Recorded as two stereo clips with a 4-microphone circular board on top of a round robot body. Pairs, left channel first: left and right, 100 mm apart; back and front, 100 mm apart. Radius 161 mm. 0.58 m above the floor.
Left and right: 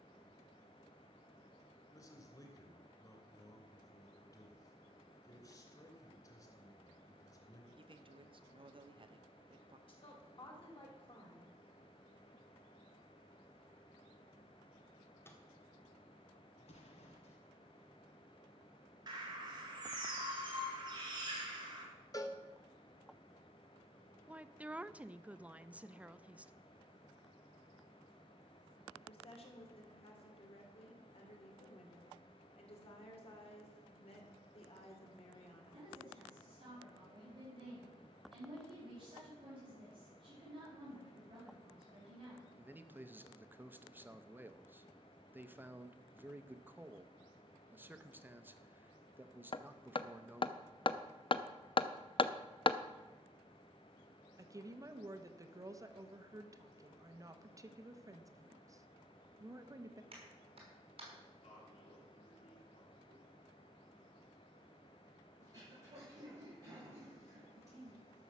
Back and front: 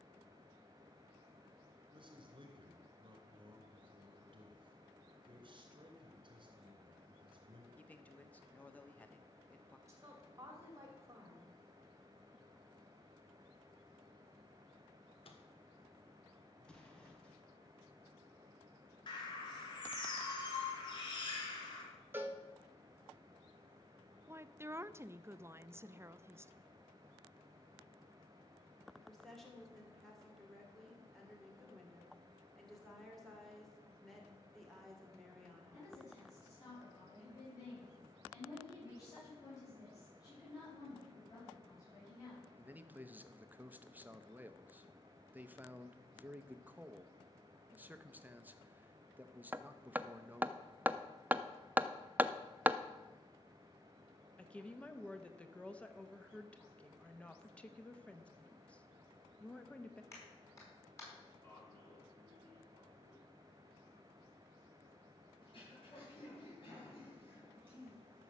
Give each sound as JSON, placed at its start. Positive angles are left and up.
{"t": 1.9, "sound": "a man speaking", "azimuth_deg": 40, "distance_m": 2.5}
{"t": 7.8, "sound": "a man speaking", "azimuth_deg": -110, "distance_m": 1.1}
{"t": 9.9, "sound": "a woman speaking", "azimuth_deg": 60, "distance_m": 3.0}
{"t": 15.2, "sound": "a microwave", "azimuth_deg": 155, "distance_m": 1.7}
{"t": 16.6, "sound": "an explosion", "azimuth_deg": 100, "distance_m": 0.6}
{"t": 19.1, "sound": "a bird", "azimuth_deg": -140, "distance_m": 2.5}
{"t": 22.1, "sound": "a cowbell", "azimuth_deg": 55, "distance_m": 1.5}
{"t": 24.3, "sound": "a woman speaking", "azimuth_deg": -30, "distance_m": 0.6}
{"t": 28.9, "sound": "a woman speaking", "azimuth_deg": 90, "distance_m": 2.5}
{"t": 35.7, "sound": "a woman speaking", "azimuth_deg": -125, "distance_m": 5.5}
{"t": 42.6, "sound": "a man speaking", "azimuth_deg": -50, "distance_m": 0.9}
{"t": 49.5, "sound": "hammering", "azimuth_deg": 70, "distance_m": 0.7}
{"t": 54.4, "sound": "a woman speaking", "azimuth_deg": -110, "distance_m": 1.1}
{"t": 60.1, "sound": "a clap", "azimuth_deg": -120, "distance_m": 5.0}
{"t": 61.4, "sound": "a man speaking", "azimuth_deg": 115, "distance_m": 5.5}
{"t": 65.4, "sound": "throat clearing", "azimuth_deg": -145, "distance_m": 7.5}